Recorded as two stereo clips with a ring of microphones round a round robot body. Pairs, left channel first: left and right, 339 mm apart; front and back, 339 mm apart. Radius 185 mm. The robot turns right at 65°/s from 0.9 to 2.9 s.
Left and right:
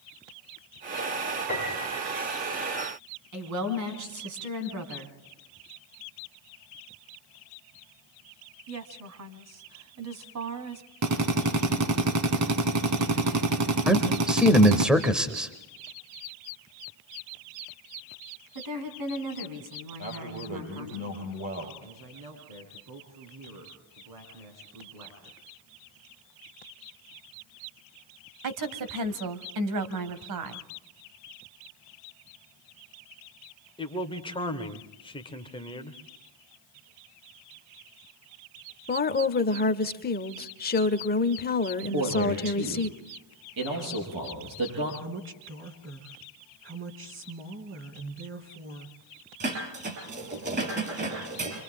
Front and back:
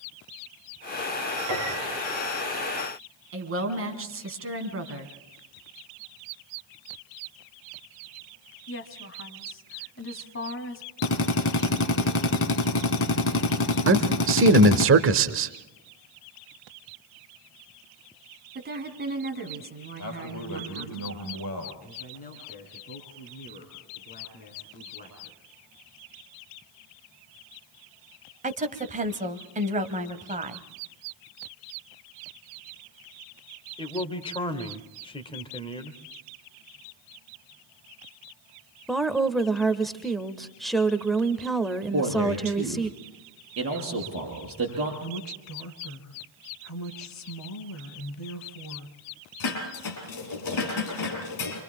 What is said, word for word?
A well-matched sister and brother. Yes, Your Highness. And as far as... I've seen them in circuses. But there had been another reason why Afterward, I grew to know him well. As I knelt there to vote through mirror, the black mask grew blacker. I took the pencil and wrote my reply. It will be charming, she continued. Far over the harvest fields showed a growing pallor in the solitary seat. It also follows that God... How much darker, how much smaller, and therefore...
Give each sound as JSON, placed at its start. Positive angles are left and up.
{"t": 1.5, "sound": "a piano", "azimuth_deg": 160, "distance_m": 8.0}
{"t": 3.3, "sound": "a woman speaking", "azimuth_deg": -130, "distance_m": 4.0}
{"t": 8.7, "sound": "a woman speaking", "azimuth_deg": -50, "distance_m": 2.0}
{"t": 11.0, "sound": "a drill", "azimuth_deg": -50, "distance_m": 2.0}
{"t": 13.9, "sound": "a man speaking", "azimuth_deg": -175, "distance_m": 1.0}
{"t": 18.6, "sound": "a woman speaking", "azimuth_deg": -120, "distance_m": 3.5}
{"t": 20.0, "sound": "a man speaking", "azimuth_deg": -40, "distance_m": 9.5}
{"t": 21.8, "sound": "a man speaking", "azimuth_deg": -65, "distance_m": 4.5}
{"t": 28.4, "sound": "a woman speaking", "azimuth_deg": -115, "distance_m": 1.9}
{"t": 33.8, "sound": "a man speaking", "azimuth_deg": 45, "distance_m": 1.4}
{"t": 38.9, "sound": "a woman speaking", "azimuth_deg": 90, "distance_m": 0.9}
{"t": 41.9, "sound": "a man speaking", "azimuth_deg": -130, "distance_m": 8.0}
{"t": 45.0, "sound": "a woman speaking", "azimuth_deg": -35, "distance_m": 3.0}
{"t": 49.4, "sound": "dishes clattering", "azimuth_deg": -30, "distance_m": 6.0}